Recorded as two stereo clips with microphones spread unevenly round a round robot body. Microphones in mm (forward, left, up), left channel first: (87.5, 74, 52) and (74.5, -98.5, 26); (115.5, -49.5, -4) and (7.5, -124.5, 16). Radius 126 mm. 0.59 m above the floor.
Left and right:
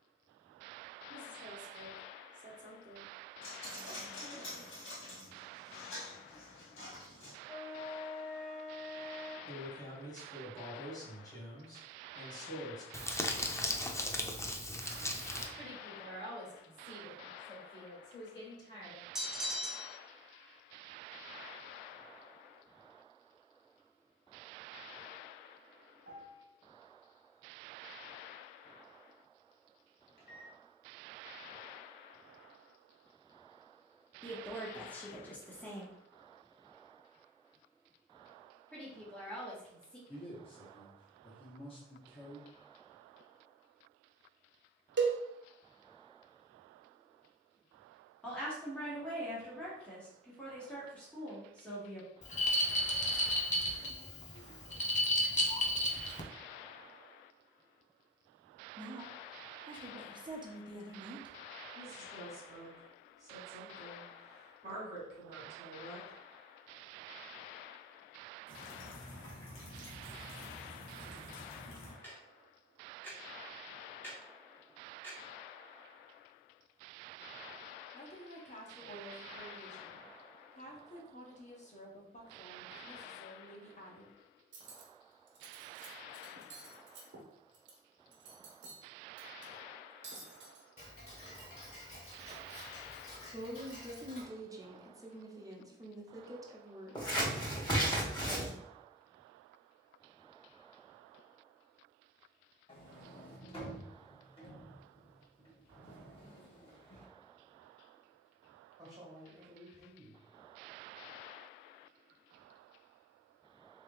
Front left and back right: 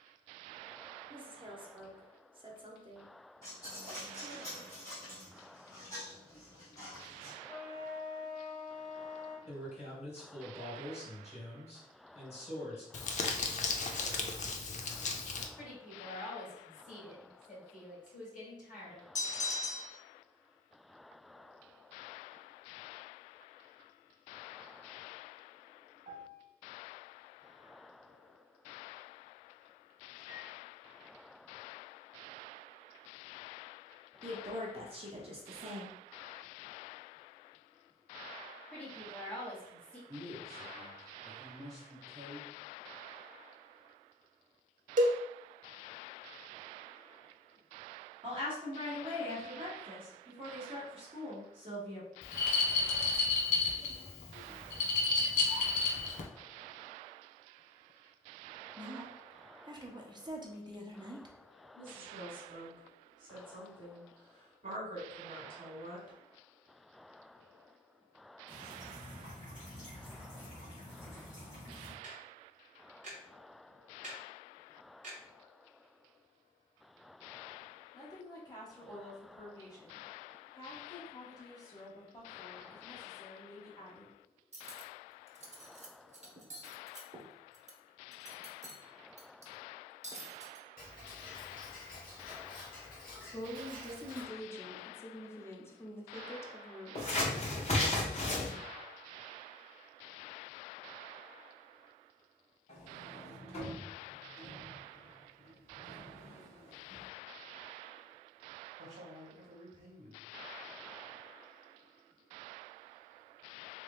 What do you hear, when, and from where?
1.1 s a woman speaking: 95° right, 1.0 m
3.4 s a dropped coin: 115° left, 1.7 m
7.4 s a flute: 85° left, 1.5 m
9.5 s a man speaking: 15° left, 2 m
12.9 s crumpling: 10° left, 0.6 m
15.6 s a woman speaking: 30° left, 2 m
19.1 s a bell: 5° right, 0.6 m
26.1 s a piano: 125° right, 1.3 m
30.2 s a microwave: 50° left, 1.8 m
34.2 s a woman speaking: 175° left, 0.7 m
38.7 s a woman speaking: 10° right, 1.1 m
40.1 s a man speaking: 145° left, 1.2 m
45.0 s a cowbell: 120° right, 0.5 m
48.2 s a woman speaking: straight behind, 1.4 m
52.2 s a rattle: 50° left, 0.8 m
58.8 s a woman speaking: 100° right, 0.9 m
61.8 s a woman speaking: 155° right, 1.5 m
68.5 s dripping: 105° left, 1.0 m
72.0 s ticking: 170° left, 0.6 m
77.9 s a woman speaking: 55° left, 1.1 m
84.5 s cutlery clinking: 110° right, 0.9 m
90.8 s ticking: 40° left, 2.0 m
93.2 s a woman speaking: 30° right, 1.1 m
97.0 s scissors: 15° left, 1.6 m
102.7 s a sliding door: 25° left, 1.6 m
108.8 s a man speaking: 150° right, 1.7 m